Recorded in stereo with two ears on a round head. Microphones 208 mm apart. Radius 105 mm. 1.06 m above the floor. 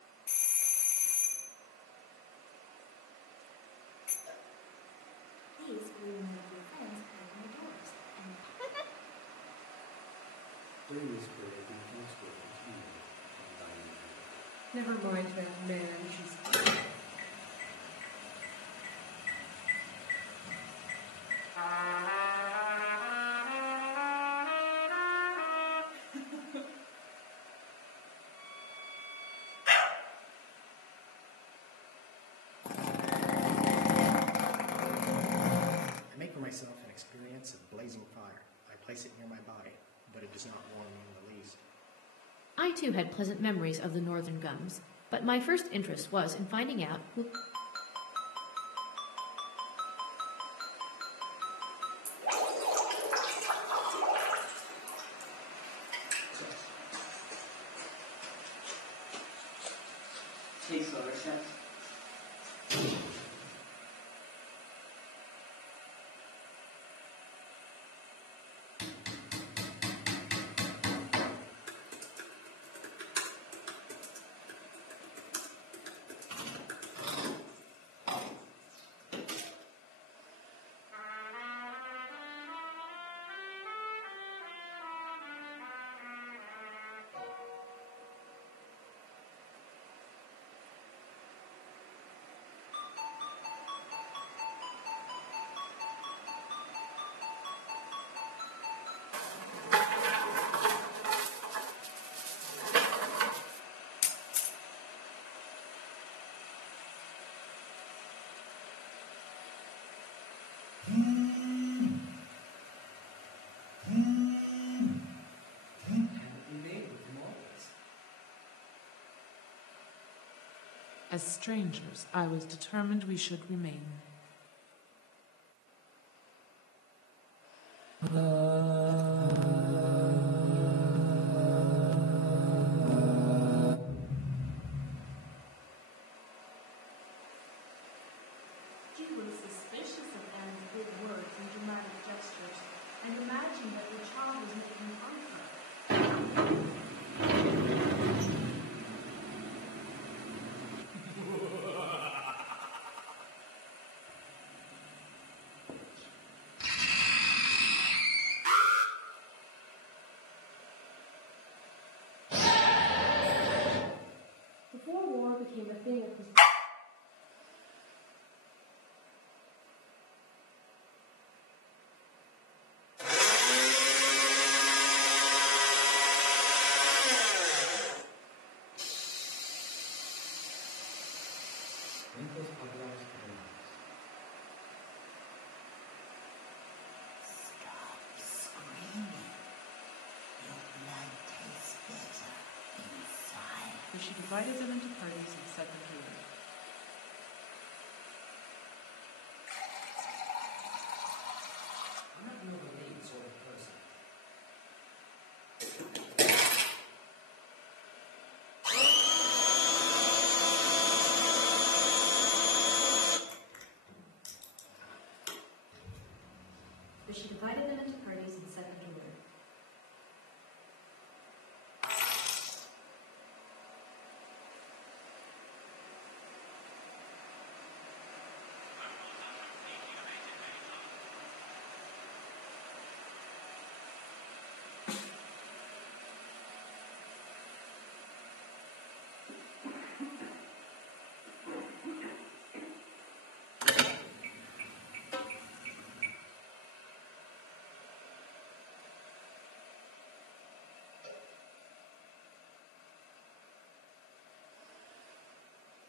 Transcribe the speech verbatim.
Please remove your friends out of my doors. And Please break your friends with Never mind that man. She's myself an experience of blazing fire. I place it near my body, but it does not warm me in the least. I too had pleasant memories of the northern gums, but my first interest was in finding out who... Take slower steps. As strangers, I was determined we should remain. She was suspicious of Anne's big words and dramatic gestures, and imagined that the child was making fun of her. Before war became a thing of his So she divided them into parties and set them to work. I'm not really a lead sort of person. So she divided them into parties and set them to work.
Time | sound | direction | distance
0.3 | a doorbell | 35° left (ahead or behind) | 1.1 m
4.3 | a cowbell | 25° right (ahead or behind) | 5 m
5.6 | a woman speaking | 45° left (ahead or behind) | 1.4 m
8.6 | a giggle | 5° left (ahead or behind) | 0.6 m
10.9 | a man speaking | 30° right (ahead or behind) | 2 m
14.7 | a woman speaking | 45° right (ahead or behind) | 1.2 m
16.4 | an alarm | 25° left (ahead or behind) | 2.5 m
21.6 | a trumpet | 45° left (ahead or behind) | 1.3 m
25.9 | laughter | 40° right (ahead or behind) | 1.9 m
28.3 | a violin | 15° right (ahead or behind) | 3 m
29.7 | a dog barking | 40° left (ahead or behind) | 1.9 m
32.6 | a zipper | 35° left (ahead or behind) | 0.7 m
36.1 | a man speaking | 40° right (ahead or behind) | 1.0 m
42.6 | a woman speaking | 35° left (ahead or behind) | 0.6 m
47.3 | a ringtone | 5° right (ahead or behind) | 0.8 m
52.0 | dripping | 80° right | 2 m
56.3 | footsteps | 20° right (ahead or behind) | 1.0 m
62.7 | an explosion | 30° right (ahead or behind) | 1.7 m
68.8 | hammering | centre (ahead or behind) | 3.5 m
71.7 | typing on a keyboard | 55° right (ahead or behind) | 1.9 m
76.3 | chewing | 70° right (ahead or behind) | 2.5 m
79.3 | a gunshot | 35° right (ahead or behind) | 0.8 m
80.9 | a trumpet | 10° right (ahead or behind) | 2.5 m
87.1 | a piano | 45° right (ahead or behind) | 5 m
92.7 | a ringtone | 35° right (ahead or behind) | 3.5 m
99.1 | a rattle | 70° right (ahead or behind) | 0.7 m
104.0 | a camera shutter | 60° left (ahead or behind) | 1.1 m
110.8 | a phone buzzing | 50° right (ahead or behind) | 2 m
116.1 | a man speaking | 50° right (ahead or behind) | 3 m
121.1 | a woman speaking | 65° left (ahead or behind) | 0.5 m
128.0 | singing | 65° right (ahead or behind) | 0.5 m
133.9 | a thud | 65° right (ahead or behind) | 3 m
138.9 | a woman speaking | 75° right (ahead or behind) | 3 m
145.9 | a sliding door | 50° right (ahead or behind) | 0.7 m
150.9 | laughter | 25° right (ahead or behind) | 1.1 m
154.1 | writing | 25° right (ahead or behind) | 1.5 m
158.4 | an alarm | 35° right (ahead or behind) | 1.2 m
162.3 | a shout | 25° right (ahead or behind) | 4.5 m
164.7 | a woman speaking | 30° right (ahead or behind) | 1.4 m
166.4 | a dog barking | 30° left (ahead or behind) | 0.5 m
173.0 | a blender | 5° right (ahead or behind) | 1.4 m
178.8 | a hiss | 20° left (ahead or behind) | 1.6 m
182.1 | a man speaking | centre (ahead or behind) | 4 m
187.2 | whispering | 5° right (ahead or behind) | 1.3 m
193.9 | a woman speaking | 70° left (ahead or behind) | 0.9 m
199.5 | a running tap | 40° left (ahead or behind) | 0.9 m
202.1 | a man speaking | 50° right (ahead or behind) | 4 m
205.6 | a pop | 50° right (ahead or behind) | 1.8 m
208.7 | a blender | 15° left (ahead or behind) | 0.7 m
213.3 | crushing | 20° left (ahead or behind) | 3 m
215.7 | a child speaking | 10° left (ahead or behind) | 4.5 m
217.1 | a woman speaking | 75° right (ahead or behind) | 3 m
221.8 | a dropped coin | 45° left (ahead or behind) | 1.8 m
228.8 | whispering | 80° right | 1.9 m
234.9 | a snare drum | 55° left (ahead or behind) | 0.8 m
239.3 | a cough | 30° right (ahead or behind) | 5 m
243.6 | an alarm | 60° right (ahead or behind) | 1.0 m
245.1 | a snare drum | 15° left (ahead or behind) | 1.2 m
251.0 | a cowbell | 35° right (ahead or behind) | 2.5 m